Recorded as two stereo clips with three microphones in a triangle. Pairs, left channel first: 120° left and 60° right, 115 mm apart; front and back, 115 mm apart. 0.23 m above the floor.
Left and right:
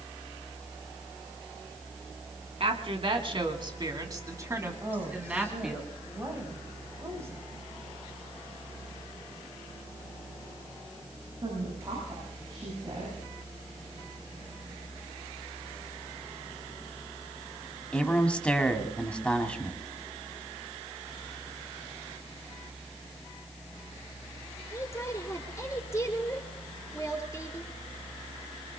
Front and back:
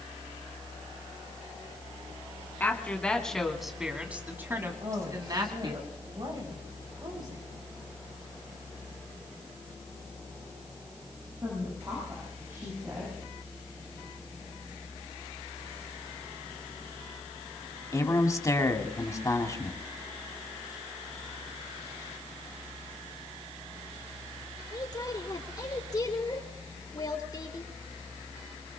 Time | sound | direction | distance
2.6 | a woman speaking | 70° right | 2.5 m
4.8 | a woman speaking | 130° right | 7.5 m
11.4 | a woman speaking | 115° right | 9 m
17.9 | a man speaking | 45° left | 1.9 m
24.7 | a woman speaking | 55° left | 4 m